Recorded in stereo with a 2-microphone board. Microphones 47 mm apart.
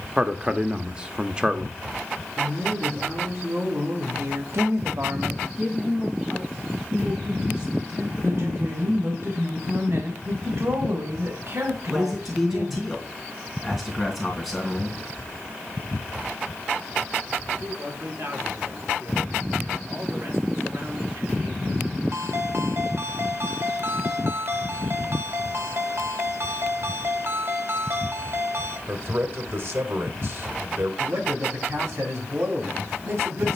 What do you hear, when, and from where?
0.2 s a man speaking: 20° right (ahead or behind), 0.9 m
2.4 s a woman speaking: 75° right (ahead or behind), 4 m
4.2 s a woman speaking: 60° right (ahead or behind), 1.9 m
5.5 s a woman speaking: 20° right (ahead or behind), 8 m
8.2 s a woman speaking: 65° right (ahead or behind), 3 m
11.9 s a man speaking: centre (ahead or behind), 4 m
17.6 s a man speaking: 80° right, 7.5 m
22.1 s a ringtone: 60° right (ahead or behind), 1.8 m
28.9 s a man speaking: 55° right (ahead or behind), 1.7 m
31.0 s a man speaking: 70° right (ahead or behind), 4 m